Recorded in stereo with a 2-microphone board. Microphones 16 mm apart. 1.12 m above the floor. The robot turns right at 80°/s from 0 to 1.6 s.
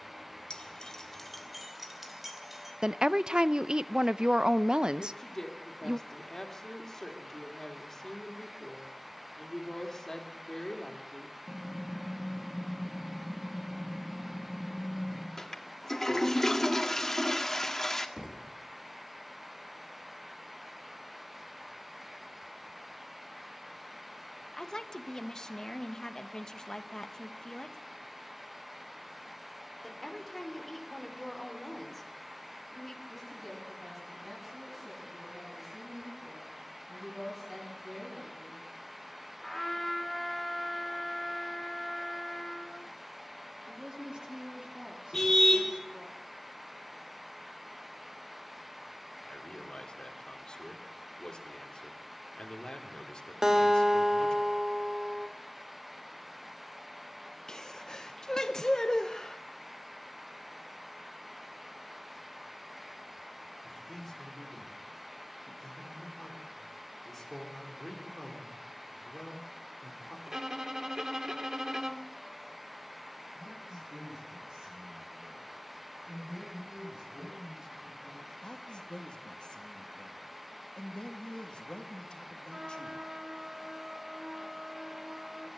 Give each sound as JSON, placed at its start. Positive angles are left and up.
{"t": 0.5, "sound": "keys jangling", "side_deg": 75, "distance_m": 3.0}
{"t": 2.8, "sound": "a woman speaking", "side_deg": -65, "distance_m": 0.5}
{"t": 5.0, "sound": "a woman speaking", "side_deg": 25, "distance_m": 3.0}
{"t": 11.5, "sound": "typing on a keyboard", "side_deg": -20, "distance_m": 3.0}
{"t": 15.4, "sound": "a toilet flushing", "side_deg": 25, "distance_m": 1.8}
{"t": 18.2, "sound": "a thud", "side_deg": -60, "distance_m": 3.5}
{"t": 24.6, "sound": "a woman speaking", "side_deg": 40, "distance_m": 1.3}
{"t": 29.8, "sound": "a woman speaking", "side_deg": 10, "distance_m": 3.0}
{"t": 33.1, "sound": "a woman speaking", "side_deg": -5, "distance_m": 10.0}
{"t": 39.4, "sound": "a trumpet", "side_deg": 10, "distance_m": 2.5}
{"t": 43.7, "sound": "a woman speaking", "side_deg": -70, "distance_m": 2.5}
{"t": 45.1, "sound": "a car horn", "side_deg": 20, "distance_m": 5.5}
{"t": 49.2, "sound": "a man speaking", "side_deg": 65, "distance_m": 3.0}
{"t": 53.4, "sound": "a guitar", "side_deg": -35, "distance_m": 2.0}
{"t": 57.5, "sound": "a sneeze", "side_deg": 40, "distance_m": 0.9}
{"t": 63.6, "sound": "a man speaking", "side_deg": 10, "distance_m": 4.0}
{"t": 70.3, "sound": "a violin", "side_deg": -35, "distance_m": 1.3}
{"t": 73.3, "sound": "a man speaking", "side_deg": -60, "distance_m": 9.0}
{"t": 78.4, "sound": "a man speaking", "side_deg": 75, "distance_m": 1.8}
{"t": 82.5, "sound": "a flute", "side_deg": -40, "distance_m": 2.5}